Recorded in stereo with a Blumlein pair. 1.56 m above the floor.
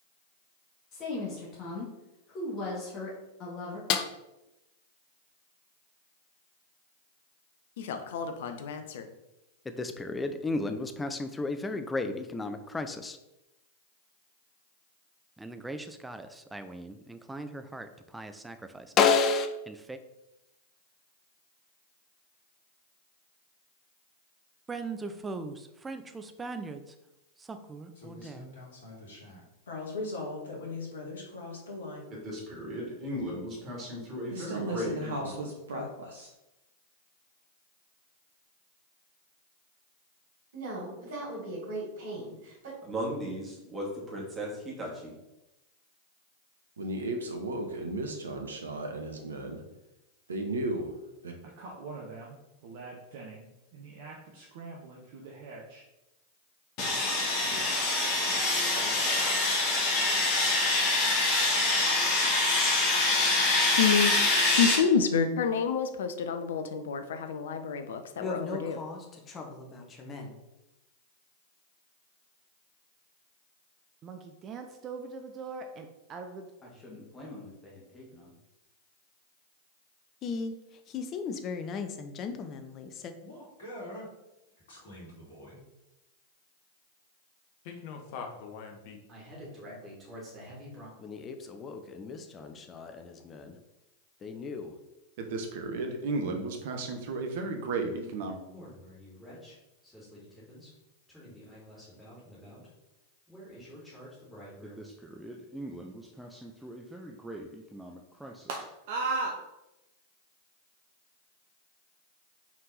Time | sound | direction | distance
0.9 | a woman speaking | 35° left | 1.9 m
3.9 | a snare drum | 40° left | 0.7 m
7.8 | a woman speaking | 55° left | 0.9 m
9.7 | a man speaking | 10° left | 0.7 m
15.4 | a man speaking | 10° right | 0.6 m
19.0 | a snare drum | 30° left | 0.6 m
24.7 | a woman speaking | 15° right | 0.6 m
27.9 | a man speaking | 65° left | 3 m
29.7 | a woman speaking | 65° left | 2 m
32.1 | a man speaking | 35° right | 3 m
34.3 | a woman speaking | 65° right | 1.1 m
40.5 | a woman speaking | 60° right | 3 m
42.8 | a man speaking | 20° right | 2.5 m
46.8 | a man speaking | 70° right | 1.1 m
51.4 | a man speaking | 50° right | 1.1 m
56.8 | sawing | 45° left | 2 m
63.8 | a woman speaking | 65° left | 0.7 m
65.4 | a woman speaking | 60° left | 0.7 m
68.2 | a man speaking | 25° left | 1.5 m
74.0 | a woman speaking | 30° right | 0.6 m
76.6 | a man speaking | 15° left | 2.5 m
80.2 | a woman speaking | 30° left | 0.8 m
83.2 | a man speaking | 65° left | 3 m
87.7 | a man speaking | 50° left | 1.3 m
89.1 | a man speaking | 25° right | 3 m
91.0 | a man speaking | 25° left | 0.8 m
95.2 | a man speaking | 50° right | 1.1 m
98.5 | a man speaking | straight ahead | 3 m
104.6 | a man speaking | 5° right | 0.6 m
108.5 | a scream | 50° right | 0.8 m